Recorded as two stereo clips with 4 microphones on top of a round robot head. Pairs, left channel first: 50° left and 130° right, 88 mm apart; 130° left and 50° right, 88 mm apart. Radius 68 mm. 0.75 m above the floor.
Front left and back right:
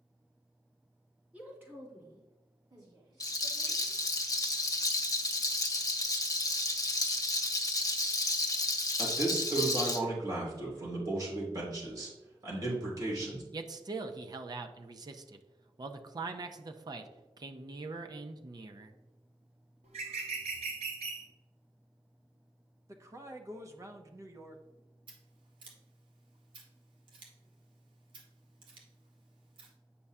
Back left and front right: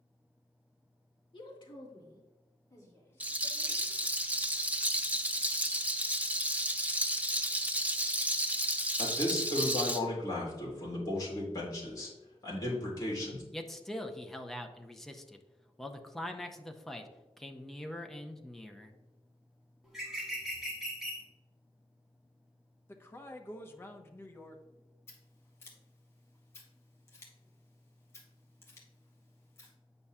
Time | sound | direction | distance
1.3 | a woman speaking | 155° left | 1.5 m
3.2 | a rattle | 20° left | 0.9 m
9.0 | a man speaking | straight behind | 3.5 m
13.5 | a man speaking | 145° right | 0.7 m
19.8 | a bird | 135° right | 1.1 m
22.9 | a man speaking | 175° right | 0.9 m
25.1 | scissors | 165° right | 1.0 m